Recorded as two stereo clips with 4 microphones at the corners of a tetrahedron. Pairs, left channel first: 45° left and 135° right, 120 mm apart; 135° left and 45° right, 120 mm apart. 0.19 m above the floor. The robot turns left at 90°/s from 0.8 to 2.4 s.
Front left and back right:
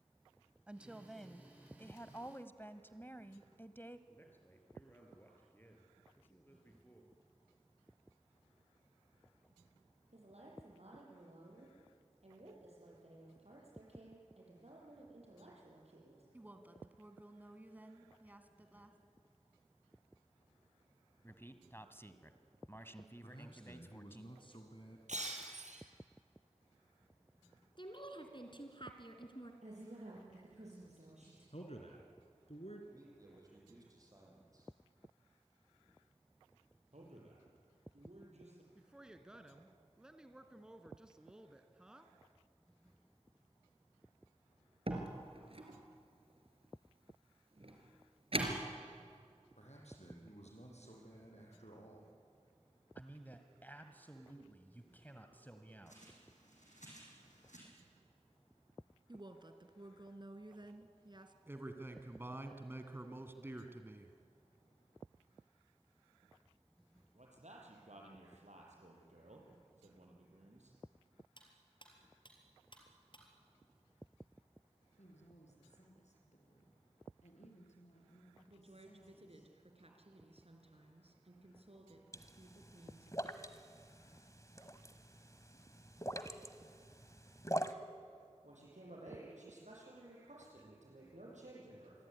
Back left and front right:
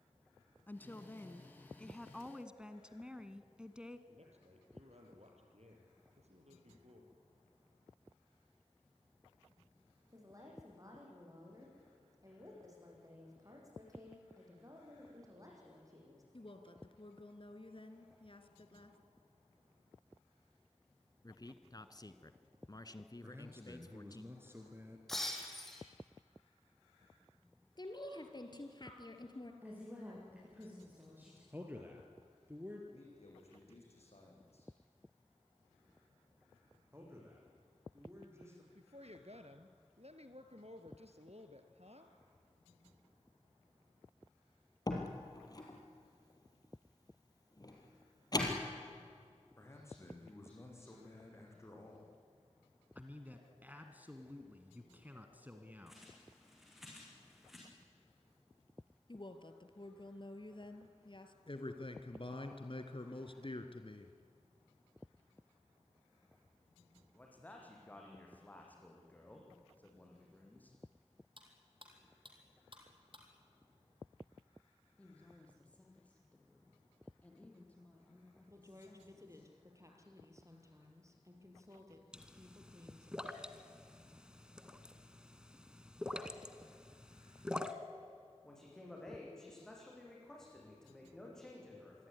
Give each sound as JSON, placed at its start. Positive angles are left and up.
{"t": 0.7, "sound": "a woman speaking", "azimuth_deg": 165, "distance_m": 1.1}
{"t": 4.1, "sound": "a man speaking", "azimuth_deg": -25, "distance_m": 5.0}
{"t": 10.1, "sound": "a woman speaking", "azimuth_deg": -105, "distance_m": 8.5}
{"t": 16.3, "sound": "a woman speaking", "azimuth_deg": 150, "distance_m": 2.5}
{"t": 21.2, "sound": "a man speaking", "azimuth_deg": 105, "distance_m": 1.4}
{"t": 23.2, "sound": "a man speaking", "azimuth_deg": 20, "distance_m": 2.5}
{"t": 25.1, "sound": "breaking glass", "azimuth_deg": -140, "distance_m": 3.5}
{"t": 27.8, "sound": "a woman speaking", "azimuth_deg": 85, "distance_m": 3.5}
{"t": 29.6, "sound": "a woman speaking", "azimuth_deg": -120, "distance_m": 6.5}
{"t": 31.5, "sound": "a man speaking", "azimuth_deg": 25, "distance_m": 2.5}
{"t": 32.9, "sound": "a man speaking", "azimuth_deg": 165, "distance_m": 7.5}
{"t": 36.9, "sound": "a man speaking", "azimuth_deg": -115, "distance_m": 7.5}
{"t": 38.8, "sound": "a woman speaking", "azimuth_deg": -50, "distance_m": 2.0}
{"t": 44.9, "sound": "a door slam", "azimuth_deg": -170, "distance_m": 3.5}
{"t": 49.6, "sound": "a man speaking", "azimuth_deg": 70, "distance_m": 8.0}
{"t": 53.0, "sound": "a man speaking", "azimuth_deg": 0, "distance_m": 1.7}
{"t": 55.9, "sound": "a bird", "azimuth_deg": 40, "distance_m": 6.5}
{"t": 59.1, "sound": "a woman speaking", "azimuth_deg": 180, "distance_m": 2.5}
{"t": 61.5, "sound": "a man speaking", "azimuth_deg": 160, "distance_m": 2.0}
{"t": 67.2, "sound": "a man speaking", "azimuth_deg": -150, "distance_m": 6.5}
{"t": 71.4, "sound": "cutlery clinking", "azimuth_deg": -5, "distance_m": 3.5}
{"t": 75.0, "sound": "a woman speaking", "azimuth_deg": 55, "distance_m": 5.5}
{"t": 78.5, "sound": "a woman speaking", "azimuth_deg": -110, "distance_m": 4.5}
{"t": 82.1, "sound": "a pop", "azimuth_deg": 30, "distance_m": 1.3}
{"t": 88.4, "sound": "a man speaking", "azimuth_deg": -140, "distance_m": 9.5}